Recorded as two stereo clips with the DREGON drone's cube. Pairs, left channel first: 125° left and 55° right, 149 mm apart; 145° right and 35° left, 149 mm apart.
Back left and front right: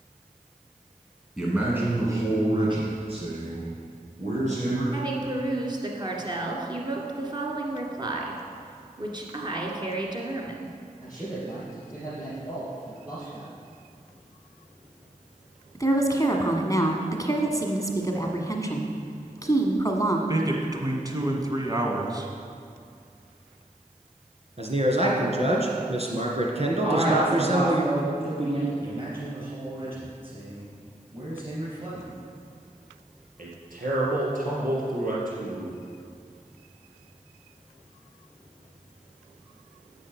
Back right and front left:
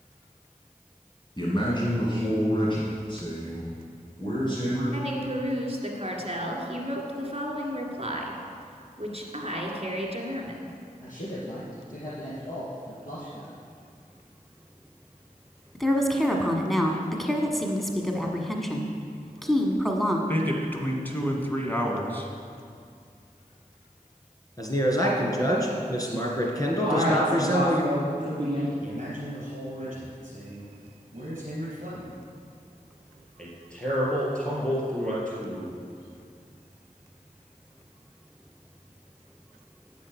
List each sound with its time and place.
1.4 s a man speaking: 140° right, 1.8 m; by 4.8 s 85° right, 4.5 m
4.9 s a woman speaking: straight ahead, 2.0 m
11.0 s a man speaking: 150° right, 3.5 m
15.8 s a woman speaking: 130° left, 1.5 m
20.3 s a man speaking: 80° right, 1.7 m
24.6 s a man speaking: 85° right, 2.5 m
26.8 s a woman speaking: 15° right, 2 m
28.8 s a man speaking: 5° right, 4 m
33.4 s a man speaking: 60° right, 4 m